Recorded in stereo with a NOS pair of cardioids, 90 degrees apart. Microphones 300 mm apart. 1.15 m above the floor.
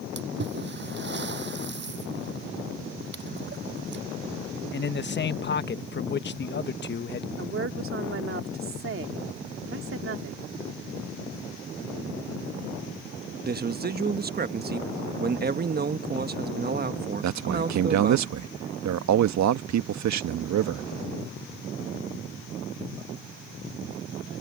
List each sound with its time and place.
0.2 s a splash: 35° right
4.7 s a man speaking: 35° left
7.4 s a woman speaking: 45° right
13.4 s a man speaking: 30° right
17.2 s a man speaking: 65° right